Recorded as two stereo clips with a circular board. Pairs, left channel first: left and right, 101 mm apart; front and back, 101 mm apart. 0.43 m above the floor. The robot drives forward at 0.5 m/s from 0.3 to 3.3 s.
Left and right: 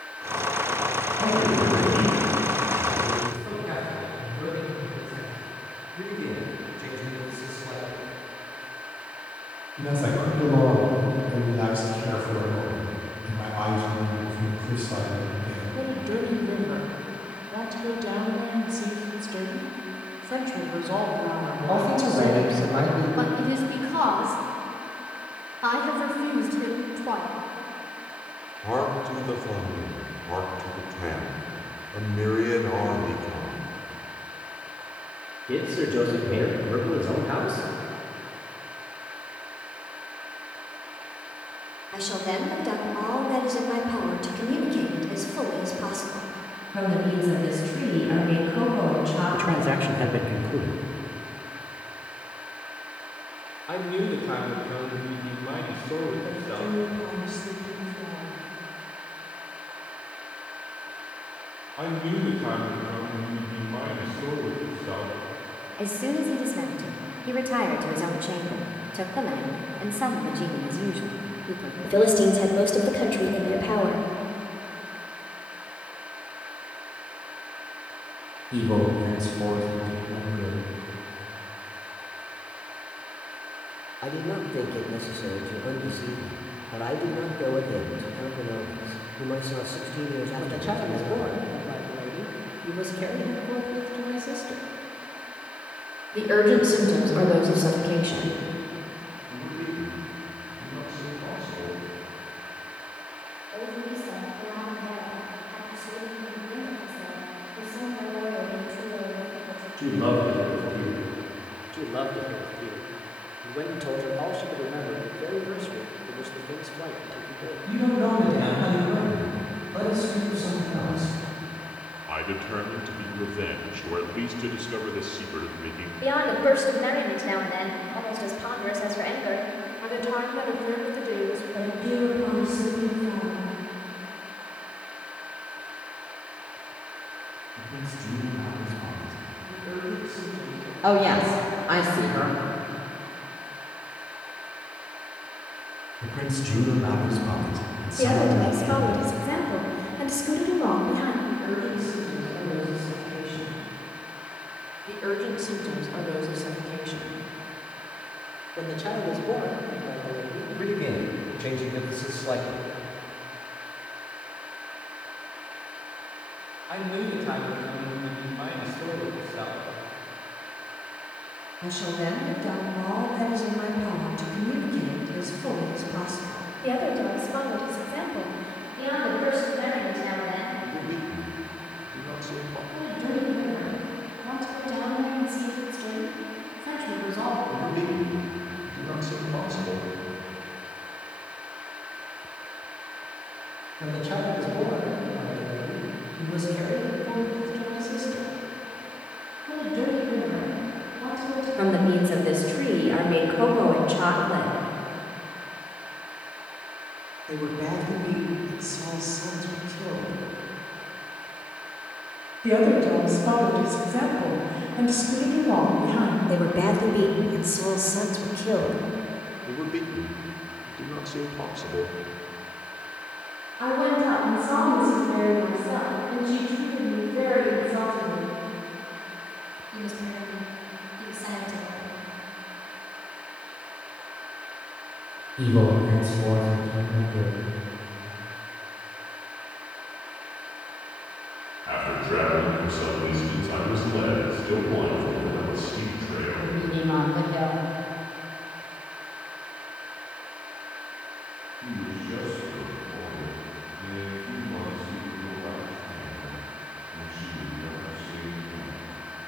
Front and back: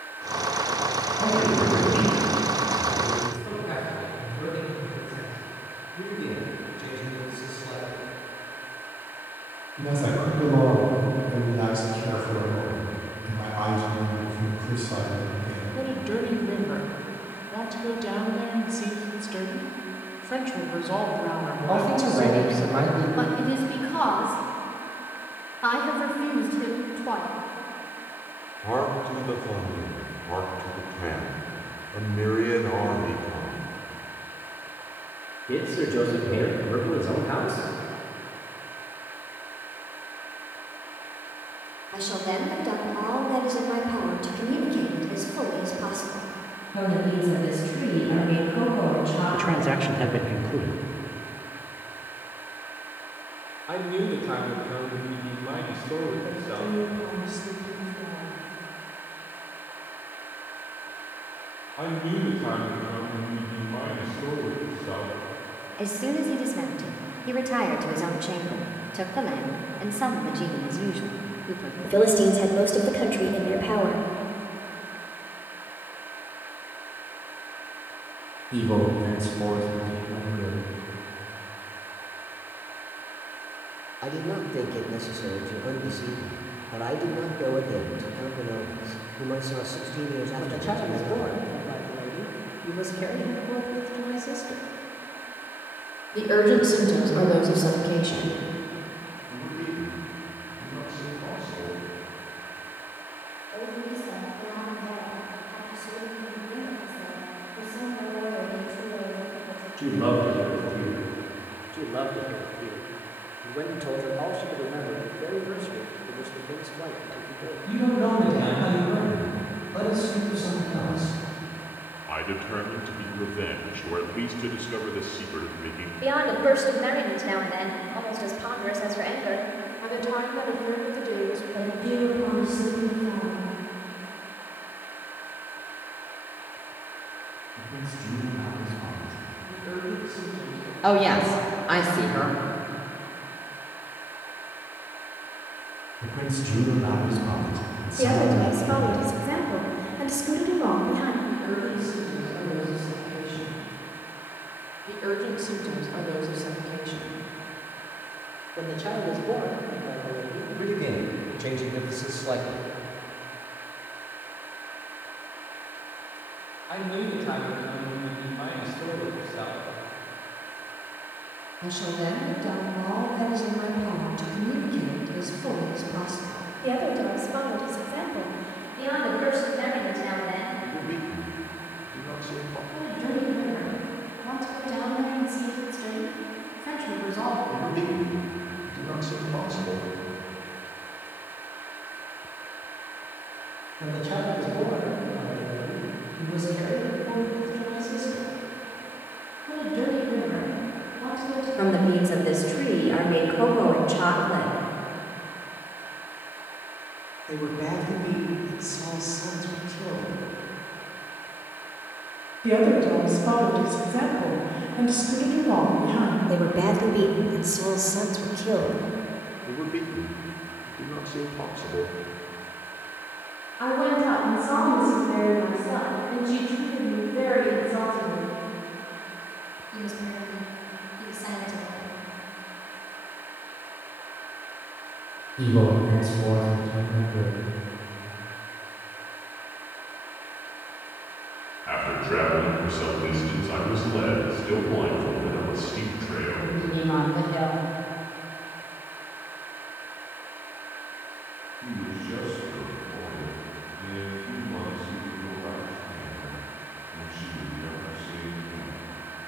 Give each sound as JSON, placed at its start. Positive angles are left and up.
{"t": 1.0, "sound": "a man speaking", "azimuth_deg": -65, "distance_m": 4.0}
{"t": 3.3, "sound": "a man speaking", "azimuth_deg": -30, "distance_m": 3.0}
{"t": 6.0, "sound": "a man speaking", "azimuth_deg": -20, "distance_m": 2.5}
{"t": 9.8, "sound": "a man speaking", "azimuth_deg": -160, "distance_m": 3.0}
{"t": 15.8, "sound": "a woman speaking", "azimuth_deg": -85, "distance_m": 1.4}
{"t": 21.7, "sound": "a man speaking", "azimuth_deg": -135, "distance_m": 2.0}
{"t": 23.2, "sound": "a woman speaking", "azimuth_deg": -60, "distance_m": 1.2}
{"t": 28.6, "sound": "a man speaking", "azimuth_deg": -5, "distance_m": 1.2}
{"t": 35.5, "sound": "a man speaking", "azimuth_deg": -35, "distance_m": 1.0}
{"t": 41.9, "sound": "a woman speaking", "azimuth_deg": -175, "distance_m": 1.7}
{"t": 46.7, "sound": "a woman speaking", "azimuth_deg": 0, "distance_m": 2.5}
{"t": 49.3, "sound": "a man speaking", "azimuth_deg": -115, "distance_m": 0.7}
{"t": 53.7, "sound": "a man speaking", "azimuth_deg": 140, "distance_m": 1.0}
{"t": 56.2, "sound": "a woman speaking", "azimuth_deg": 165, "distance_m": 1.8}
{"t": 61.8, "sound": "a man speaking", "azimuth_deg": -30, "distance_m": 1.3}
{"t": 65.8, "sound": "a woman speaking", "azimuth_deg": -125, "distance_m": 0.8}
{"t": 71.8, "sound": "a woman speaking", "azimuth_deg": 40, "distance_m": 0.9}
{"t": 78.5, "sound": "a man speaking", "azimuth_deg": -120, "distance_m": 1.3}
{"t": 84.0, "sound": "a man speaking", "azimuth_deg": 145, "distance_m": 0.9}
{"t": 90.4, "sound": "a man speaking", "azimuth_deg": -30, "distance_m": 0.8}
{"t": 96.1, "sound": "a woman speaking", "azimuth_deg": -20, "distance_m": 1.7}
{"t": 99.3, "sound": "a man speaking", "azimuth_deg": -130, "distance_m": 2.0}
{"t": 103.5, "sound": "a woman speaking", "azimuth_deg": -20, "distance_m": 1.8}
{"t": 109.8, "sound": "a man speaking", "azimuth_deg": -135, "distance_m": 2.5}
{"t": 111.7, "sound": "a man speaking", "azimuth_deg": 175, "distance_m": 0.9}
{"t": 117.7, "sound": "a man speaking", "azimuth_deg": -45, "distance_m": 2.5}
{"t": 122.1, "sound": "a man speaking", "azimuth_deg": -40, "distance_m": 0.7}
{"t": 126.0, "sound": "a woman speaking", "azimuth_deg": 140, "distance_m": 1.2}
{"t": 129.8, "sound": "a woman speaking", "azimuth_deg": 30, "distance_m": 1.2}
{"t": 131.5, "sound": "a woman speaking", "azimuth_deg": -155, "distance_m": 2.5}
{"t": 137.6, "sound": "a man speaking", "azimuth_deg": -140, "distance_m": 2.5}
{"t": 139.5, "sound": "a woman speaking", "azimuth_deg": -110, "distance_m": 1.5}
{"t": 140.8, "sound": "a woman speaking", "azimuth_deg": -85, "distance_m": 0.9}
{"t": 146.0, "sound": "a man speaking", "azimuth_deg": -175, "distance_m": 2.0}
{"t": 148.0, "sound": "a woman speaking", "azimuth_deg": 135, "distance_m": 1.6}
{"t": 151.2, "sound": "a woman speaking", "azimuth_deg": -170, "distance_m": 2.0}
{"t": 154.8, "sound": "a woman speaking", "azimuth_deg": -170, "distance_m": 1.4}
{"t": 158.6, "sound": "a man speaking", "azimuth_deg": 180, "distance_m": 1.4}
{"t": 160.6, "sound": "a man speaking", "azimuth_deg": 165, "distance_m": 1.6}
{"t": 166.7, "sound": "a man speaking", "azimuth_deg": -35, "distance_m": 1.9}
{"t": 171.6, "sound": "a woman speaking", "azimuth_deg": 155, "distance_m": 2.5}
{"t": 176.6, "sound": "a woman speaking", "azimuth_deg": 160, "distance_m": 1.8}
{"t": 178.8, "sound": "a woman speaking", "azimuth_deg": -115, "distance_m": 3.0}
{"t": 180.6, "sound": "a man speaking", "azimuth_deg": -60, "distance_m": 1.1}
{"t": 182.7, "sound": "a woman speaking", "azimuth_deg": -65, "distance_m": 3.5}
{"t": 187.5, "sound": "a man speaking", "azimuth_deg": -140, "distance_m": 2.5}
{"t": 193.8, "sound": "a man speaking", "azimuth_deg": 180, "distance_m": 2.0}
{"t": 199.5, "sound": "a woman speaking", "azimuth_deg": -145, "distance_m": 3.0}
{"t": 201.6, "sound": "a woman speaking", "azimuth_deg": -35, "distance_m": 1.5}
{"t": 207.3, "sound": "a woman speaking", "azimuth_deg": -45, "distance_m": 1.9}
{"t": 212.4, "sound": "a woman speaking", "azimuth_deg": -150, "distance_m": 2.5}
{"t": 216.3, "sound": "a woman speaking", "azimuth_deg": 145, "distance_m": 1.1}
{"t": 219.5, "sound": "a man speaking", "azimuth_deg": 5, "distance_m": 0.8}
{"t": 223.6, "sound": "a woman speaking", "azimuth_deg": -65, "distance_m": 2.5}
{"t": 229.7, "sound": "a woman speaking", "azimuth_deg": -50, "distance_m": 3.0}
{"t": 235.4, "sound": "a man speaking", "azimuth_deg": -25, "distance_m": 2.0}
{"t": 241.7, "sound": "a man speaking", "azimuth_deg": -80, "distance_m": 3.0}
{"t": 246.4, "sound": "a woman speaking", "azimuth_deg": -50, "distance_m": 1.9}
{"t": 251.6, "sound": "a man speaking", "azimuth_deg": -135, "distance_m": 1.7}